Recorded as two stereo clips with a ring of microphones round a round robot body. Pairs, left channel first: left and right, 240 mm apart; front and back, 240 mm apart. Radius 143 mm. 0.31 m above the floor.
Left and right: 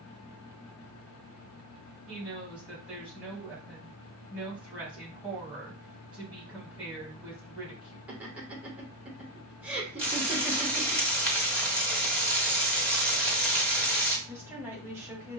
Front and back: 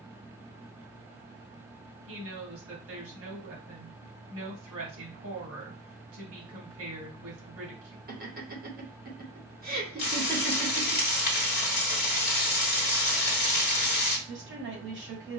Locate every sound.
2.1 s a woman speaking: 175° right, 2.0 m
8.1 s laughter: 170° right, 1.4 m
10.0 s frying: 10° left, 1.7 m
14.3 s a woman speaking: 165° right, 1.5 m